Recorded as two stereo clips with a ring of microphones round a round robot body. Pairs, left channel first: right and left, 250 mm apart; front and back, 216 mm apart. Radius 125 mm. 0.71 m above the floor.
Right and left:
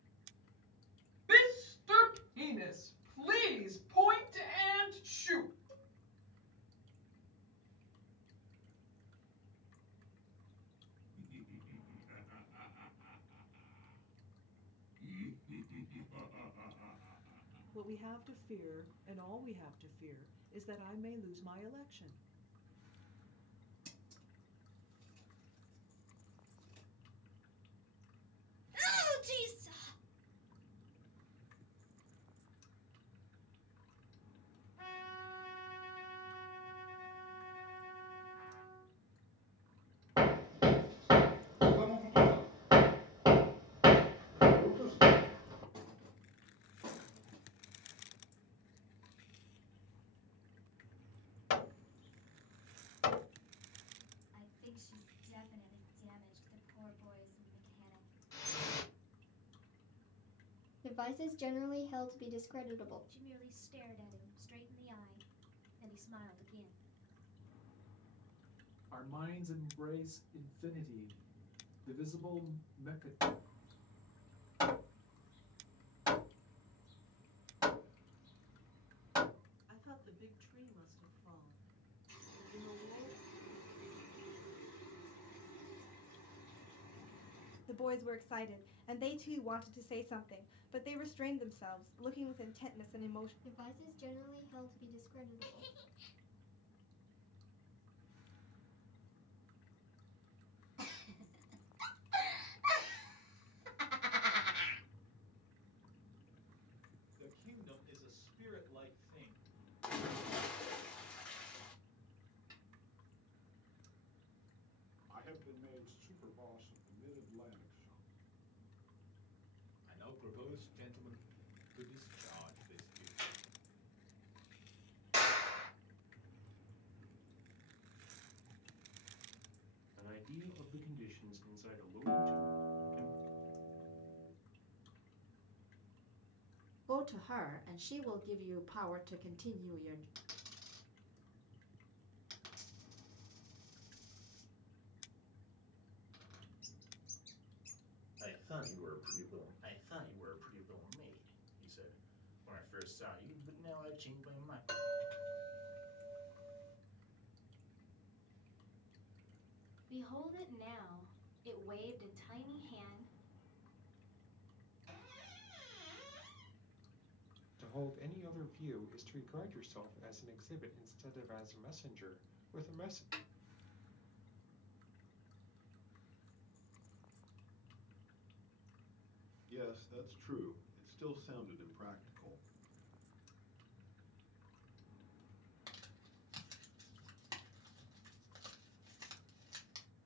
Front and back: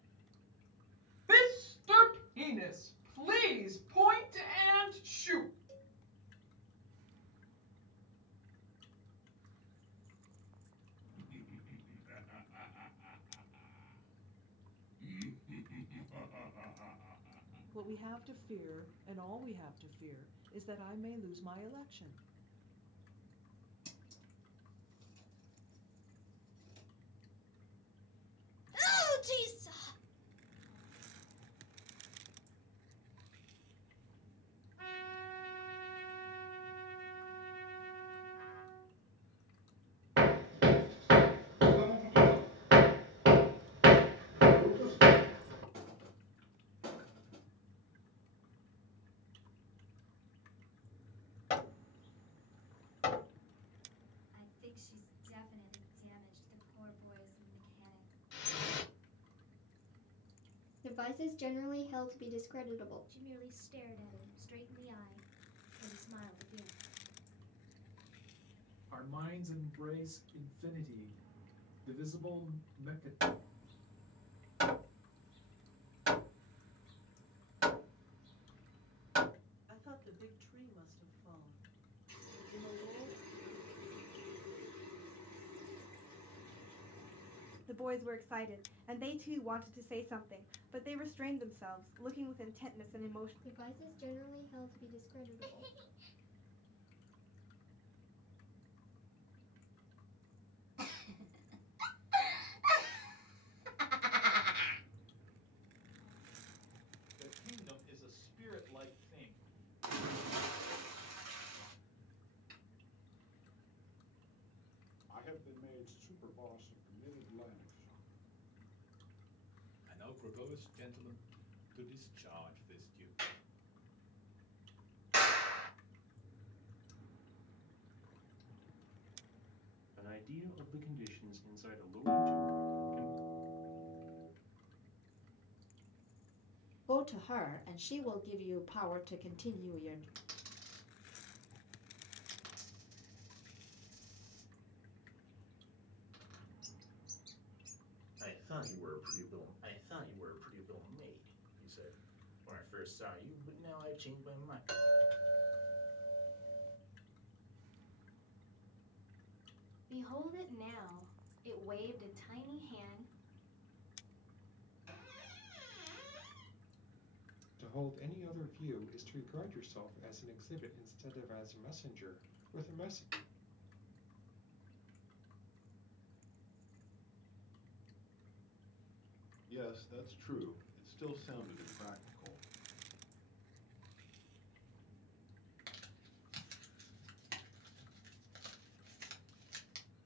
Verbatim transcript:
Mister Penis, please point and shoot. What we have to fear, and all we have to fear, is that I may lose my election. Oh, jeez! Devices generally held to be discreditable. She merely stared at him straight in the eye, and he smiled again. Our minds embrace infinity, divisible mecha... I thought the big tree must have fallen. In a world... The boys were excited, and they too wanted to say something, but they restrained themselves, looking with intentness and emotion. Devices generally held to be discreditable. The kingdom is a spirit-like thing. I have been made super boss of the Mid-Atlantic Zone. I now propose, gentlemen, to discharge this duty. An idea of the conditions inside a loading tube can... Go to her, and she will give you power to continue your... I thought you were a pretty little... I thought you were a pretty little maid, he said, when I first saw you, but now I've changed my mind. Behold it now. It waved a tiny hand. To hold any other view is to regard yourself as an exhibit instead of as a messenger, with a message. Yes, that's true. It still sounded impractical.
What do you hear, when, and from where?
1.3 s a shout: 110° left, 0.7 m; by 5.5 s 135° left, 3 m
5.7 s a cowbell: 105° left, 1.8 m
11.2 s laughter: 100° left, 1.2 m
17.7 s a woman speaking: 130° left, 0.5 m
23.9 s scissors: 120° left, 2.5 m
28.7 s a shout: 65° left, 0.6 m
34.8 s a trumpet: 175° left, 1.8 m
40.2 s hammering: 160° left, 0.6 m
45.7 s a thud: 160° left, 1.6 m
51.5 s hammering: 65° right, 0.8 m
54.3 s a woman speaking: 160° left, 2.5 m
58.3 s dripping: 15° right, 0.7 m
60.8 s a woman speaking: 25° right, 0.6 m
63.1 s a woman speaking: 140° left, 1.1 m
68.9 s a man speaking: 170° right, 1.5 m
73.2 s hammering: 165° left, 2.5 m
79.7 s a woman speaking: 125° left, 2.5 m
82.1 s a running tap: 130° left, 3 m
87.7 s a woman speaking: 110° right, 0.5 m
93.4 s a woman speaking: 80° right, 1.3 m
95.4 s a giggle: 105° right, 0.6 m
100.8 s a giggle: 140° left, 1.9 m
107.2 s a man speaking: 100° left, 1.5 m
109.8 s a splash: 175° right, 0.7 m
112.5 s a snare drum: 160° left, 1.6 m
115.1 s a man speaking: 45° left, 1.4 m
119.8 s a man speaking: 140° left, 1.4 m
123.2 s a clap: 140° left, 2 m
125.1 s a clap: 150° left, 1.6 m
130.0 s a man speaking: 135° left, 1.5 m
132.1 s a guitar: 70° left, 0.8 m
136.9 s a woman speaking: 55° left, 0.8 m
140.2 s a dropped coin: 165° left, 2.5 m
146.6 s a bird: 160° right, 1.1 m
148.2 s a man speaking: 150° left, 1.6 m
149.6 s a man speaking: 120° left, 2 m
154.7 s a chime: 155° left, 2 m
159.9 s a woman speaking: 130° left, 1.6 m
164.9 s a squeak: 100° left, 1.4 m
167.6 s a man speaking: 5° left, 1.1 m
173.1 s a snare drum: 165° left, 2.5 m
179.5 s a man speaking: 50° left, 1.0 m
185.7 s crumpling: 160° left, 1.0 m